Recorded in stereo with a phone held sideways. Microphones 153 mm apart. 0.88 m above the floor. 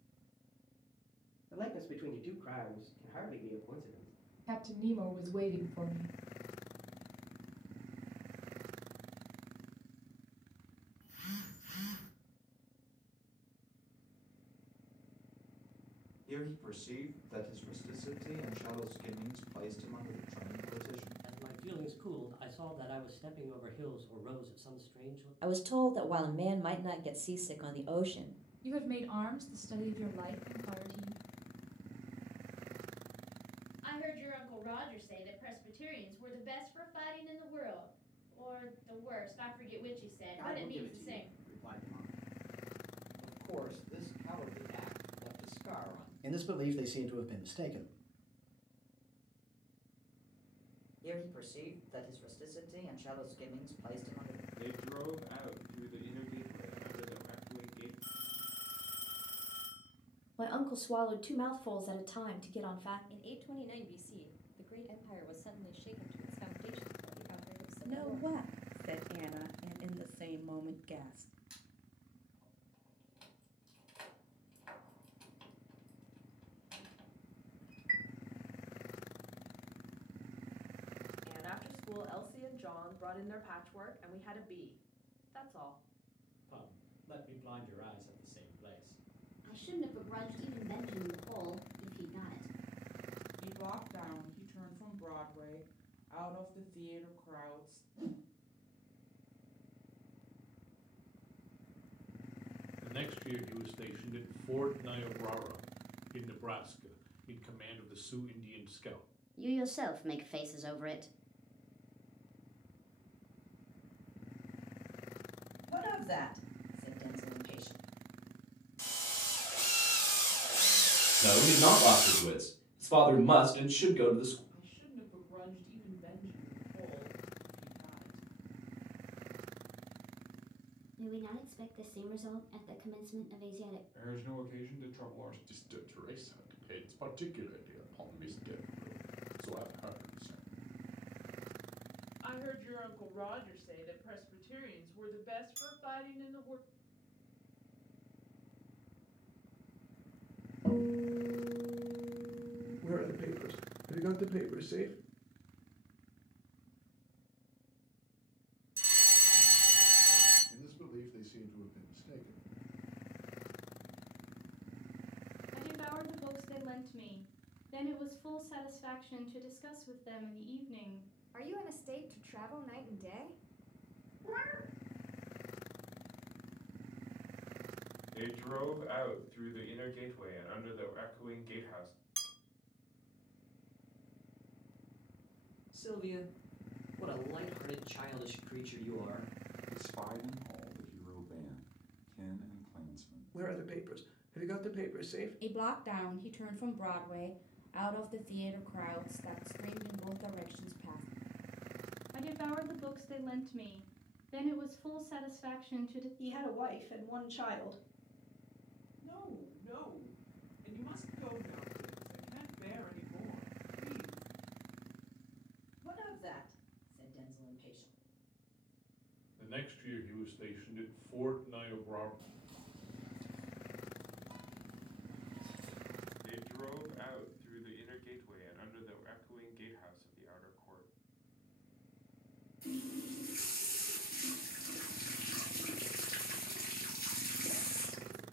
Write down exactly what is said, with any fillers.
The likeness between the two crimes can hardly be a coincidence. Captain Nemo was waiting for me. Here he perceived that his rusticity and shallow skimmings placed him under the trained collision. As my feelings cooled, I saw that I was stepping over hills or rows of some strange... I was told that while a man might not get seasick on the ocean... You have made arms the study of your life, Clarity. I heard your Uncle Roger say that Presbyterians were the best for fighting in the world. Or the worst, I forget which he said, but it means the same. Replied the monk. Of course, this cowardly act left a scar on. In this belief, they seem to have been mistaken. Here he perceived that his rusticity and shallow skimmings placed him under the... They drove out through the inner gateway under the Rectory gate. My uncle swallowed two mouthfuls at a time to get on fat. In eight twenty-nine B C, the great empire was suddenly shaken to its foundations by the outbreak of civil war. No what? Said Anna, and in the same moment gasped. Elsie and John brought in their patchwork, and we had a bee. That's all. Come, let me blind your eyes at the same place. I shouldn't have begrudged even Benjamin the Pole if he got it. He walked down. He turned from Broadway, out of the theater crowds. The next year, he was stationed at Fort Niobrara in Nebraska, in command of the Sioux Indian Scout. You yourself make faces over it. What of that? Said Denzil impatient. No, he's not lost his wits. His father must and should go to the school. I shouldn't have begrudged even Benjamin the Pole if he died. May we not expect the same result at the commencement of Asiatic? There is no occasion to trouble our sister Teresa depends particularly upon Miss Devereux, so I've heard, sir. I heard your Uncle Roger say that Presbyterians were the best for fighting in the world. Where are the papers? Have you got the papers safe? In this belief, they seem to have been mistaken. I devoured the books they lent me. Then it was full satisfaction to discuss with them in the evening. Are you in a state to travel night and day? They drove out through the inner gateway and under the echoing gatehouse. Sylvia, what a light-hearted, childish creature you are. He spied and hauled the hero band, kin and clansmen. Where are the papers? Have you got the papers safe? A block down, he turned from Broadway, out of the theater crowds that streamed in both directions past him. I devoured the books they lent me. Then it was full satisfaction to... He had a wife and one child. No, no. And you must go now, please. I can't bear any more. Please. What of that? Said Denzil impatient. The next year he was stationed at Fort Niobrara. They drove out through the inner gateway and under the echoing gatehouse of the outer court.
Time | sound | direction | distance
1.5 | a man speaking | 20° left (ahead or behind) | 0.8 m
4.5 | a woman speaking | 20° right (ahead or behind) | 1.0 m
11.0 | a phone buzzing | 50° left (ahead or behind) | 0.8 m
16.3 | a man speaking | 5° left (ahead or behind) | 1.5 m
21.2 | a man speaking | 35° right (ahead or behind) | 0.7 m
25.4 | a woman speaking | 40° right (ahead or behind) | 0.5 m
28.6 | a woman speaking | 25° right (ahead or behind) | 0.8 m
33.8 | a woman speaking | 60° left (ahead or behind) | 2 m
40.4 | a man speaking | 45° left (ahead or behind) | 1.8 m
43.2 | a man speaking | 50° left (ahead or behind) | 1.0 m
46.2 | a man speaking | 35° right (ahead or behind) | 0.7 m
51.0 | a man speaking | 25° left (ahead or behind) | 1.7 m
54.6 | a man speaking | 45° left (ahead or behind) | 1.0 m
58.0 | a phone ringing | 50° left (ahead or behind) | 1.2 m
60.4 | a woman speaking | 35° left (ahead or behind) | 0.8 m
63.1 | a woman speaking | 40° left (ahead or behind) | 0.6 m
67.8 | a woman speaking | 65° right (ahead or behind) | 0.5 m
71.5 | a squeak | 5° right (ahead or behind) | 1.7 m
77.9 | a chime | 15° right (ahead or behind) | 0.6 m
81.2 | a woman speaking | 10° left (ahead or behind) | 0.9 m
86.5 | a man speaking | 65° left (ahead or behind) | 1.7 m
89.4 | a woman speaking | 55° left (ahead or behind) | 2 m
93.4 | a woman speaking | 30° left (ahead or behind) | 0.8 m
98.0 | a whoosh | 25° right (ahead or behind) | 0.7 m
102.8 | a man speaking | 5° right (ahead or behind) | 1.1 m
109.4 | a woman speaking | 5° right (ahead or behind) | 0.5 m
115.7 | a woman speaking | 80° left | 1.8 m
118.8 | a drill | 20° left (ahead or behind) | 1.1 m
121.2 | a man speaking | 45° left (ahead or behind) | 2.5 m
124.5 | a woman speaking | 60° left (ahead or behind) | 2 m
131.0 | a woman speaking | 30° right (ahead or behind) | 1.0 m
133.9 | a man speaking | 70° left (ahead or behind) | 1.4 m
135.5 | a man speaking | 30° right (ahead or behind) | 0.8 m
142.2 | a woman speaking | 65° left (ahead or behind) | 1.4 m
145.6 | a bell | 20° left (ahead or behind) | 1.5 m
150.6 | a guitar | 45° left (ahead or behind) | 2.5 m
152.8 | a man speaking | 10° right (ahead or behind) | 0.7 m
158.8 | a fire alarm | 15° right (ahead or behind) | 1.3 m
160.5 | a man speaking | 60° left (ahead or behind) | 1.6 m
165.5 | a woman speaking | 35° left (ahead or behind) | 1.4 m
171.3 | a woman speaking | 10° right (ahead or behind) | 0.7 m
174.2 | a cat meowing | 20° right (ahead or behind) | 1.1 m
178.1 | a man speaking | 25° left (ahead or behind) | 1.9 m
182.2 | a bell | 5° left (ahead or behind) | 0.6 m
185.7 | a man speaking | 40° left (ahead or behind) | 0.9 m
189.7 | a man speaking | centre (ahead or behind) | 1.5 m
193.3 | a man speaking | 5° left (ahead or behind) | 0.9 m
195.4 | a woman speaking | 55° left (ahead or behind) | 0.7 m
202.1 | a woman speaking | 5° right (ahead or behind) | 1.4 m
206.2 | a woman speaking | 45° left (ahead or behind) | 1.0 m
209.0 | a woman speaking | 75° left (ahead or behind) | 1.5 m
215.8 | a woman speaking | 30° left (ahead or behind) | 1.1 m
219.4 | a man speaking | 15° left (ahead or behind) | 1.8 m
222.2 | whispering | 35° right (ahead or behind) | 0.6 m
226.2 | a man speaking | 10° left (ahead or behind) | 0.7 m
232.6 | a running tap | 75° left (ahead or behind) | 0.9 m